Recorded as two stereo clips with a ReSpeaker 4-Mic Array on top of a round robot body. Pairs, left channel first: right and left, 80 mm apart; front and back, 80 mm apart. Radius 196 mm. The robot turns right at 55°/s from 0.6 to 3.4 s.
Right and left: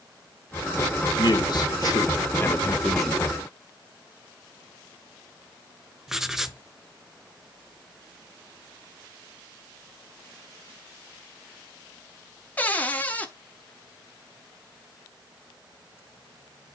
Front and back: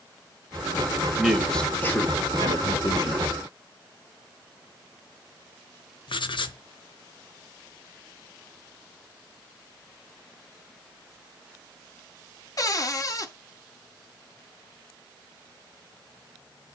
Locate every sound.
1.2 s a man speaking: 100° right, 1.7 m; by 3.3 s 15° left, 1.7 m
6.1 s writing: 5° left, 0.9 m
12.6 s a cupboard door: 25° right, 1.4 m